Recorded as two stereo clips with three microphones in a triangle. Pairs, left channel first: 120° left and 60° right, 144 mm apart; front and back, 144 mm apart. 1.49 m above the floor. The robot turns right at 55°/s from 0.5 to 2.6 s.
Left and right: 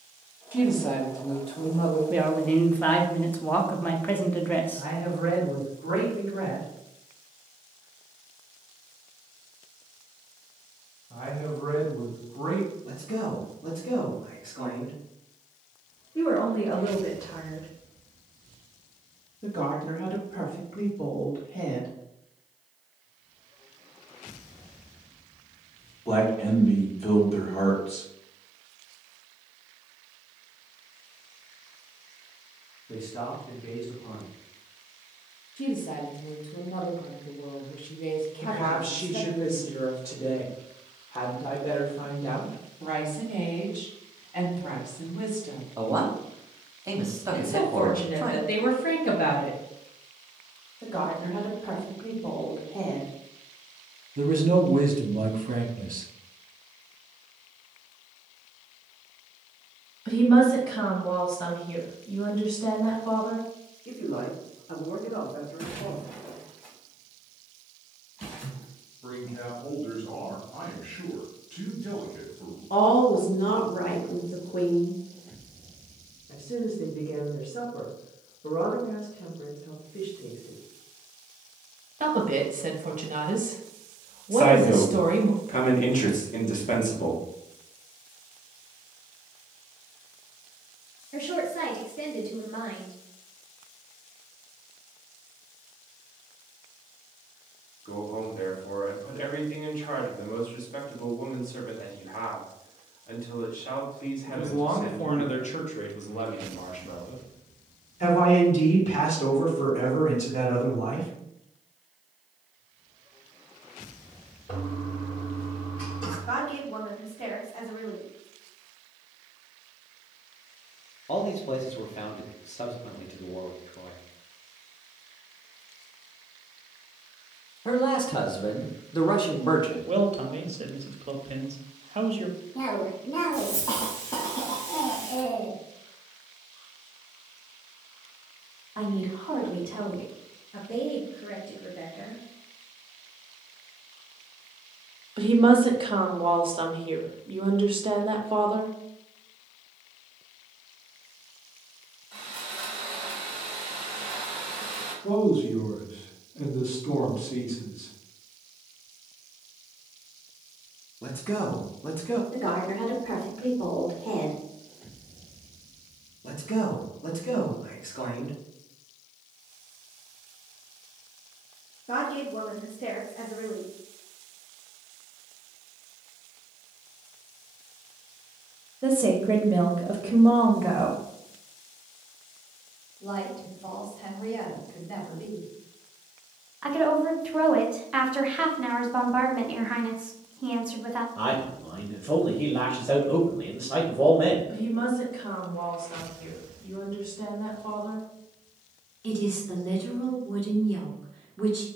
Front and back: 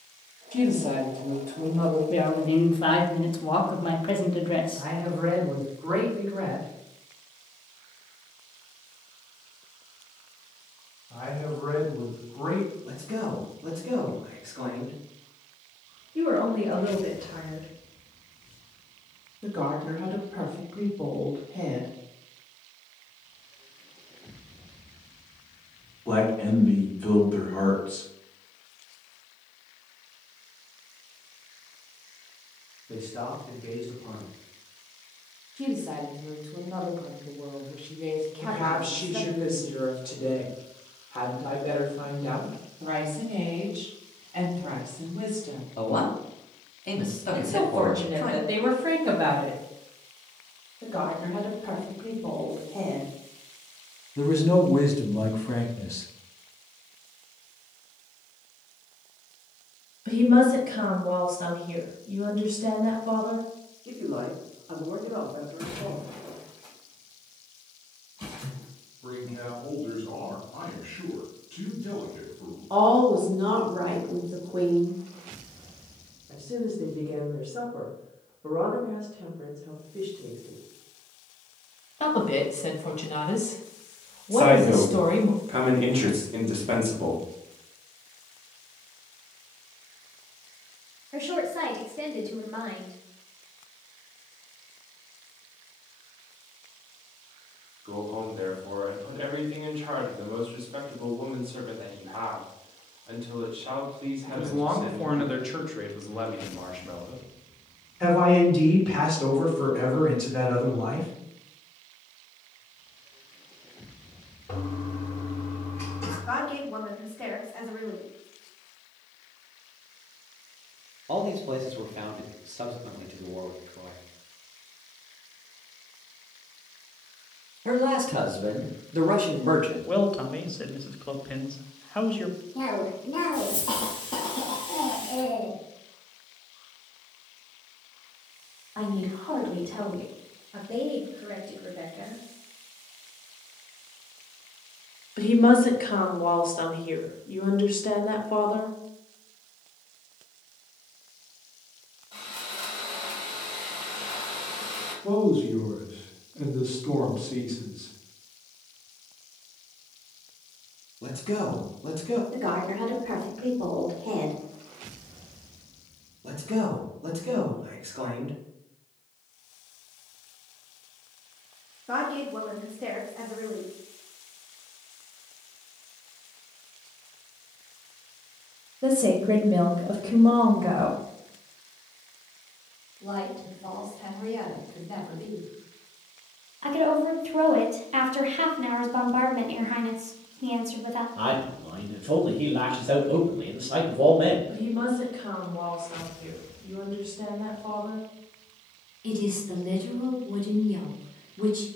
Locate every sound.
0.5 s a woman speaking: 15° left, 0.9 m; by 2.0 s 100° left, 0.9 m
2.1 s a woman speaking: 15° left, 0.6 m; by 4.8 s 45° left, 0.6 m
4.8 s a man speaking: 95° left, 1.5 m
11.1 s a man speaking: 70° left, 1.8 m
12.8 s a man speaking: 130° left, 1.1 m
16.1 s a woman speaking: 175° right, 0.8 m
19.4 s a woman speaking: 100° left, 1.3 m
26.1 s a man speaking: 80° left, 1.4 m
32.9 s a man speaking: 55° left, 1.9 m
35.6 s a woman speaking: 95° left, 0.5 m
38.4 s a woman speaking: 55° left, 0.9 m
42.8 s a woman speaking: 145° left, 1.5 m
45.8 s a man speaking: 10° left, 0.8 m
47.3 s a woman speaking: 115° left, 1.0 m
50.8 s a woman speaking: 65° left, 1.7 m
54.2 s a man speaking: 70° right, 0.6 m
60.0 s a woman speaking: straight behind, 1.5 m
63.9 s a man speaking: 125° left, 1.1 m
65.6 s a splash: 165° right, 1.3 m
69.0 s a man speaking: 35° left, 1.1 m
72.7 s a woman speaking: 125° left, 0.7 m
76.3 s a woman speaking: 110° left, 0.9 m
82.0 s a woman speaking: 40° right, 0.8 m
84.3 s a man speaking: 140° left, 0.9 m
91.1 s a woman speaking: 110° left, 1.6 m
97.8 s a man speaking: 130° left, 1.1 m
104.3 s a man speaking: 90° left, 0.7 m
108.0 s a man speaking: 85° left, 1.6 m
114.5 s a toilet flushing: 70° left, 1.7 m
116.3 s a woman speaking: 80° left, 1.5 m
121.1 s a man speaking: 150° left, 0.6 m
127.7 s a man speaking: 175° left, 0.7 m
129.9 s a man speaking: 80° right, 0.5 m
132.6 s a cough: 50° left, 0.7 m
138.8 s a woman speaking: 105° left, 2.0 m
140.5 s a woman speaking: 120° left, 0.9 m
145.2 s a woman speaking: 5° right, 0.6 m
152.1 s sawing: 160° left, 1.4 m
155.0 s a man speaking: 85° left, 1.4 m
161.0 s a man speaking: 45° left, 0.6 m
162.3 s a woman speaking: 160° left, 1.1 m
166.2 s a man speaking: 140° left, 0.9 m
171.9 s a woman speaking: 95° left, 0.7 m
178.8 s a woman speaking: 130° right, 0.5 m
183.0 s a woman speaking: 60° left, 1.6 m
186.6 s a woman speaking: 140° right, 0.6 m
191.2 s a man speaking: 165° right, 0.7 m
194.5 s a woman speaking: 125° left, 1.6 m
199.0 s a woman speaking: 170° right, 1.3 m